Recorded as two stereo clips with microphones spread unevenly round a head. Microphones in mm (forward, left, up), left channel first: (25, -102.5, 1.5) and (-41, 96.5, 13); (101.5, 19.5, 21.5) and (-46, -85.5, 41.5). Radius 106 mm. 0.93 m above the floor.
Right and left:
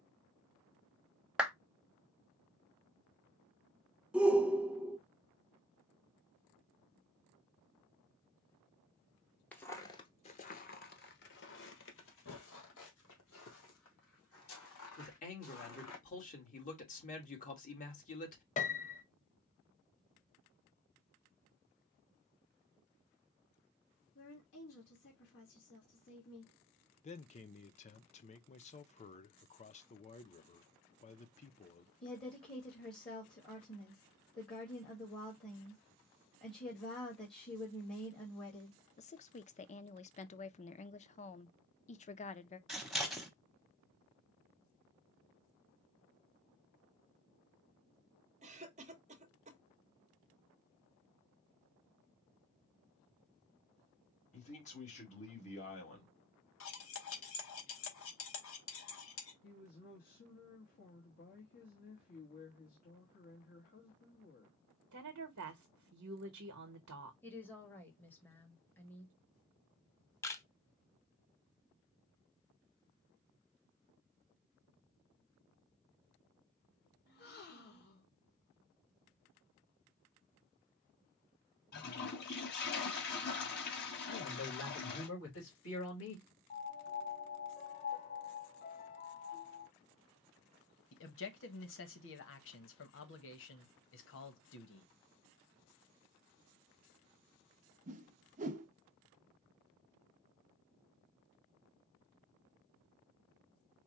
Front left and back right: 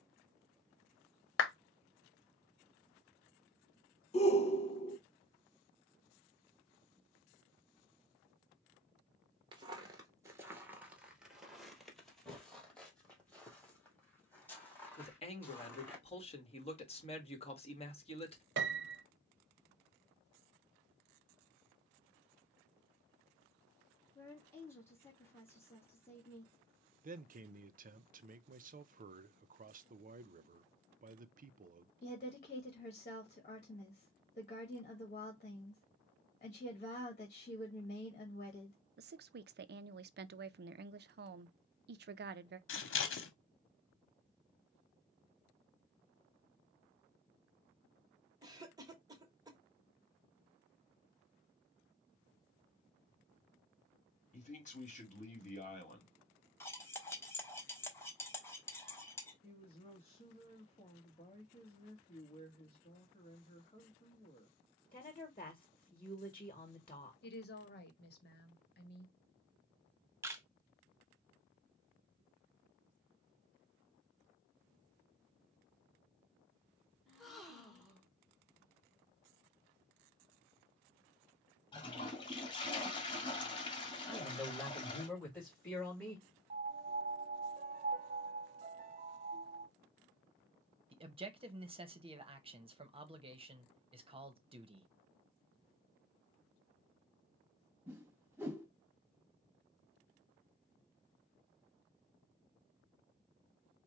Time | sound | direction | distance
1.4 | a clap | 20° left | 1.0 m
4.1 | a shout | 25° left | 0.6 m
9.5 | footsteps | 155° right | 1.0 m
15.0 | a man speaking | 20° right | 1.6 m
18.6 | a piano | 125° right | 0.8 m
24.1 | a woman speaking | 40° right | 1.7 m
27.0 | a man speaking | 110° right | 0.6 m
32.0 | a woman speaking | 5° right | 1.6 m
39.0 | a woman speaking | 120° right | 0.5 m
42.7 | scissors | 20° left | 1.1 m
48.4 | a cough | 150° left | 1.1 m
54.3 | a man speaking | 15° right | 2.0 m
56.6 | cutlery clinking | 40° right | 1.1 m
59.4 | a woman speaking | 20° right | 1.2 m
64.9 | a woman speaking | 95° left | 1.1 m
67.2 | a woman speaking | 10° left | 1.2 m
70.2 | a camera shutter | 130° right | 0.5 m
77.1 | a gasp | 50° right | 1.4 m
81.7 | a toilet flushing | 30° right | 1.7 m
84.1 | a man speaking | 45° right | 2 m
86.5 | a piano | 110° right | 0.6 m
90.9 | a man speaking | 85° right | 1.1 m
97.9 | a whoosh | 145° left | 0.6 m